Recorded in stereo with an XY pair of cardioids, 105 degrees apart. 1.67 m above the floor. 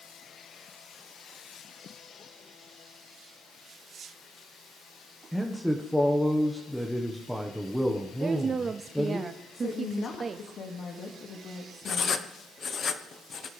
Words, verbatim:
Hence it follows that it is by the will of There is no Robespierre who keeps his place. Said Margaret with a bright smile.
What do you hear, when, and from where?
5.3 s a man speaking: 5° right, 1.4 m
8.2 s a woman speaking: 40° right, 0.6 m
9.5 s a woman speaking: 55° left, 2.5 m
11.8 s writing: 40° left, 1.1 m